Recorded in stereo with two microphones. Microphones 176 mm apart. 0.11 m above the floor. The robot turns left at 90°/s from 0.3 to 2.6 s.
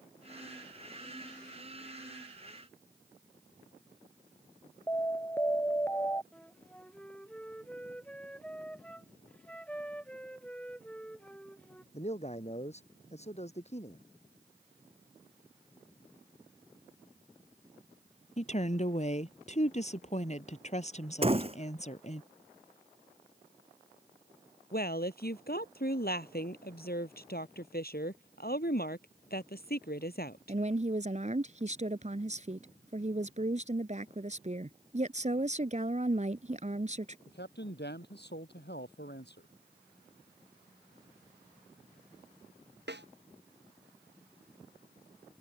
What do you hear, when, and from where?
4.9 s an alarm: 15° left (ahead or behind)
6.3 s a flute: 5° left (ahead or behind)
11.9 s a man speaking: 35° left (ahead or behind)
18.4 s a woman speaking: 40° left (ahead or behind)
21.2 s a door slam: 30° right (ahead or behind)
24.7 s a woman speaking: 55° left (ahead or behind)
30.5 s a woman speaking: 40° right (ahead or behind)
37.3 s a man speaking: 65° left (ahead or behind)
42.9 s a snare drum: 70° right (ahead or behind)